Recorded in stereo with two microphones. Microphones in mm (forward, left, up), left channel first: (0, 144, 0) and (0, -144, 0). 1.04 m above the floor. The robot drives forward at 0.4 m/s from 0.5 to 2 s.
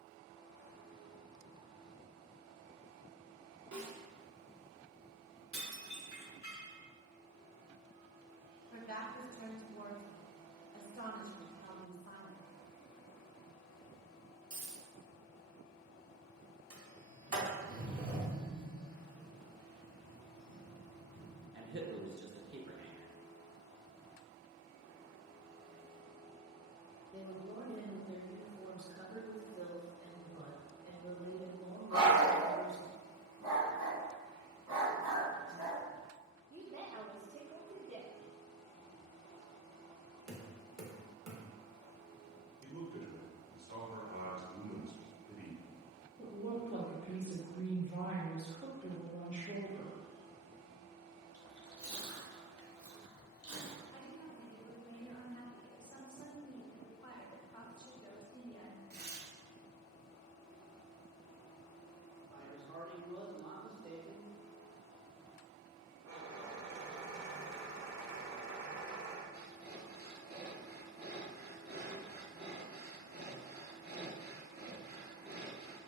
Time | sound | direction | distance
3.7 | a snare drum | 80° right | 1.6 m
5.5 | dishes clattering | 50° left (ahead or behind) | 1.6 m
8.7 | a woman speaking | 30° left (ahead or behind) | 1.1 m
14.5 | a dropped coin | 15° right (ahead or behind) | 1.9 m
16.7 | a sliding door | 50° right (ahead or behind) | 1.2 m
21.5 | a man speaking | 40° right (ahead or behind) | 0.7 m
27.1 | a woman speaking | 25° right (ahead or behind) | 1.9 m
31.9 | a dog barking | 60° right (ahead or behind) | 2.0 m
36.5 | a woman speaking | 25° right (ahead or behind) | 0.7 m
40.3 | knocking | 70° right (ahead or behind) | 1.1 m
42.6 | a man speaking | 35° right (ahead or behind) | 1.9 m
46.2 | a woman speaking | 10° right (ahead or behind) | 1.5 m
51.3 | chewing | 60° right (ahead or behind) | 1.2 m
53.9 | a woman speaking | 15° left (ahead or behind) | 1.3 m
58.9 | tearing paper | 35° right (ahead or behind) | 0.6 m
62.3 | a man speaking | 65° right (ahead or behind) | 1.5 m
66.1 | a squeak | 65° right (ahead or behind) | 1.3 m
69.3 | breathing | 35° right (ahead or behind) | 0.7 m